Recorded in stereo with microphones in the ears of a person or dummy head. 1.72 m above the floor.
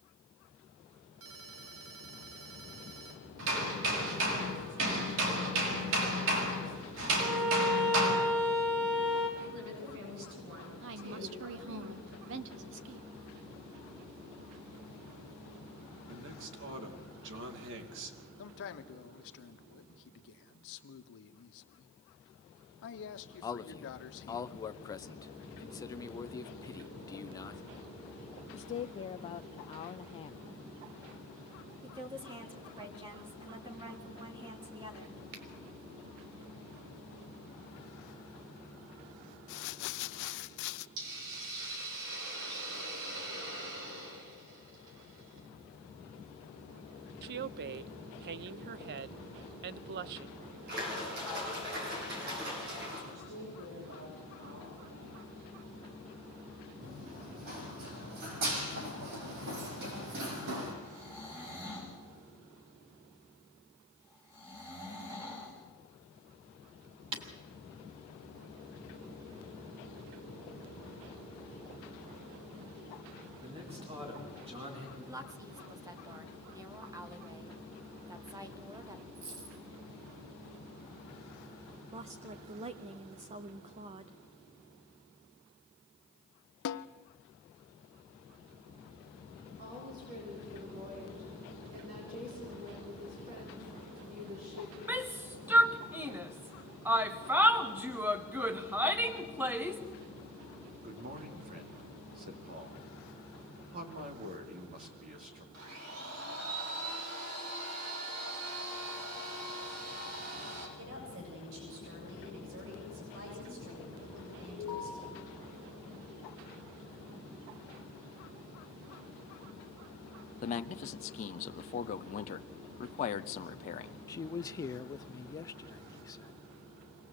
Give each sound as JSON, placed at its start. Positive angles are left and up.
{"t": 1.2, "sound": "a ringtone", "side_deg": -80, "distance_m": 3.0}
{"t": 3.4, "sound": "hammering", "side_deg": -70, "distance_m": 5.5}
{"t": 7.2, "sound": "a violin", "side_deg": -70, "distance_m": 3.5}
{"t": 9.4, "sound": "a woman speaking", "side_deg": -70, "distance_m": 9.5}
{"t": 10.8, "sound": "a woman speaking", "side_deg": -70, "distance_m": 1.3}
{"t": 16.1, "sound": "a man speaking", "side_deg": -70, "distance_m": 2.5}
{"t": 18.4, "sound": "a man speaking", "side_deg": 70, "distance_m": 1.5}
{"t": 23.4, "sound": "a man speaking", "side_deg": 25, "distance_m": 0.9}
{"t": 28.5, "sound": "a woman speaking", "side_deg": 35, "distance_m": 0.5}
{"t": 31.8, "sound": "a woman speaking", "side_deg": -25, "distance_m": 2.5}
{"t": 35.3, "sound": "a finger snap", "side_deg": -55, "distance_m": 3.5}
{"t": 39.5, "sound": "crumpling", "side_deg": 65, "distance_m": 0.7}
{"t": 41.0, "sound": "a hiss", "side_deg": -65, "distance_m": 3.5}
{"t": 47.2, "sound": "a woman speaking", "side_deg": -55, "distance_m": 0.6}
{"t": 50.7, "sound": "a splash", "side_deg": -55, "distance_m": 8.0}
{"t": 53.1, "sound": "a woman speaking", "side_deg": -70, "distance_m": 4.5}
{"t": 56.8, "sound": "running footsteps", "side_deg": -40, "distance_m": 5.0}
{"t": 60.8, "sound": "snoring", "side_deg": -15, "distance_m": 6.5}
{"t": 67.1, "sound": "breaking glass", "side_deg": -35, "distance_m": 2.5}
{"t": 73.4, "sound": "a man speaking", "side_deg": -30, "distance_m": 4.5}
{"t": 75.0, "sound": "a woman speaking", "side_deg": -20, "distance_m": 1.7}
{"t": 79.2, "sound": "a dropped coin", "side_deg": -75, "distance_m": 5.0}
{"t": 81.9, "sound": "a woman speaking", "side_deg": -35, "distance_m": 0.7}
{"t": 86.7, "sound": "a snare drum", "side_deg": 70, "distance_m": 0.9}
{"t": 89.6, "sound": "a woman speaking", "side_deg": -45, "distance_m": 4.0}
{"t": 94.9, "sound": "a shout", "side_deg": -10, "distance_m": 1.2}
{"t": 100.8, "sound": "a man speaking", "side_deg": -45, "distance_m": 2.5}
{"t": 105.5, "sound": "a blender", "side_deg": -85, "distance_m": 7.0}
{"t": 110.8, "sound": "a woman speaking", "side_deg": -75, "distance_m": 7.5}
{"t": 114.5, "sound": "an alarm", "side_deg": -10, "distance_m": 9.5}
{"t": 120.4, "sound": "a man speaking", "side_deg": 40, "distance_m": 0.8}
{"t": 124.1, "sound": "a man speaking", "side_deg": 20, "distance_m": 0.6}